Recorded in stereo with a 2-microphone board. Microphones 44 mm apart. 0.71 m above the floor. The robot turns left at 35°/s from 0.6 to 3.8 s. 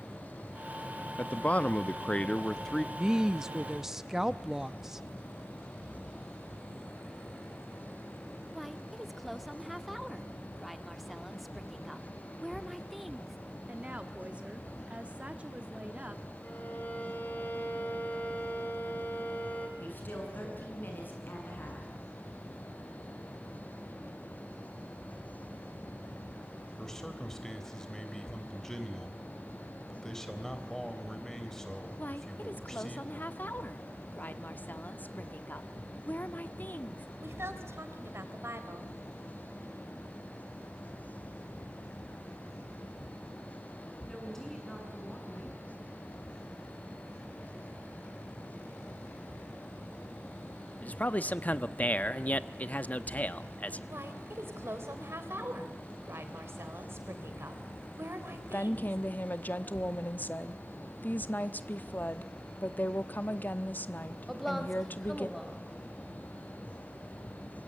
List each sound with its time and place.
1.2 s a man speaking: 80° left, 0.6 m; by 2.9 s 25° left, 0.6 m
3.0 s a woman speaking: 15° right (ahead or behind), 0.8 m; by 5.1 s 10° right (ahead or behind), 0.8 m
8.5 s a woman speaking: centre (ahead or behind), 1.7 m
13.7 s a woman speaking: 30° right (ahead or behind), 1.0 m
16.4 s a violin: 40° left (ahead or behind), 4 m
19.8 s a woman speaking: 50° left (ahead or behind), 8 m
26.8 s a man speaking: 15° left (ahead or behind), 3.5 m
32.0 s a woman speaking: 45° left (ahead or behind), 1.2 m
37.2 s a woman speaking: 75° right (ahead or behind), 3 m
44.1 s a woman speaking: 15° left (ahead or behind), 8.5 m
50.8 s a man speaking: 40° left (ahead or behind), 0.9 m
53.9 s a woman speaking: 65° right (ahead or behind), 4 m
58.5 s a woman speaking: 45° left (ahead or behind), 1.0 m
64.3 s a woman speaking: 5° left (ahead or behind), 4 m